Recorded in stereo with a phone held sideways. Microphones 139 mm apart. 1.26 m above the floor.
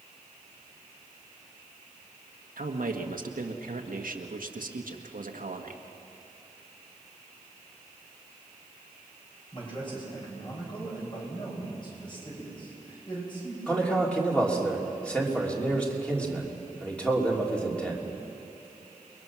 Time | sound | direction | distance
2.6 | a man speaking | 85° right | 1.5 m
9.5 | a man speaking | 35° left (ahead or behind) | 7.5 m
13.7 | a man speaking | 10° left (ahead or behind) | 3 m